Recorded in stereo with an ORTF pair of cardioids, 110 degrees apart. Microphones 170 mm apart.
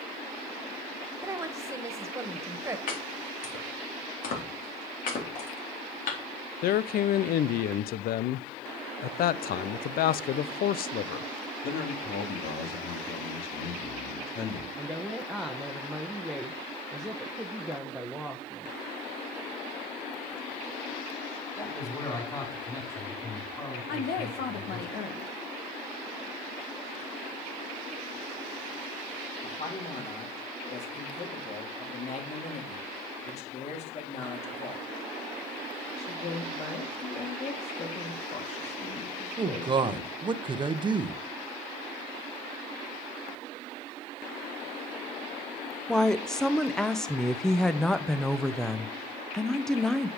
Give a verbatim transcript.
But I want to see Missus Wilmington first. There came an Indian to them at that time with a basket of horse liver. Literally called the bars and and I went on at a mighty rate, as if it could be done by walking. That is where I thought the connection between the parliament. I'm very fond of money earned. The haughty monarch was incapable of the magnanimity which dares to acknowledge a fault. She went right to the head, stepping cautiously. Oh God, what could I do? Why, someone asked me if he had not been over then, and I denied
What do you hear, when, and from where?
1.2 s a woman speaking: 15° right, 2.0 m
2.9 s chopping: 55° left, 4 m
6.6 s a man speaking: 60° left, 0.7 m
11.6 s a man speaking: 65° left, 2.5 m
14.8 s a woman speaking: straight ahead, 1.3 m
21.6 s a man speaking: 20° left, 5 m
23.9 s a woman speaking: 65° left, 2 m
29.4 s a man speaking: 40° left, 4 m
36.0 s a woman speaking: 40° left, 4 m
39.4 s a man speaking: 25° right, 1.1 m
45.9 s a woman speaking: 5° left, 1.0 m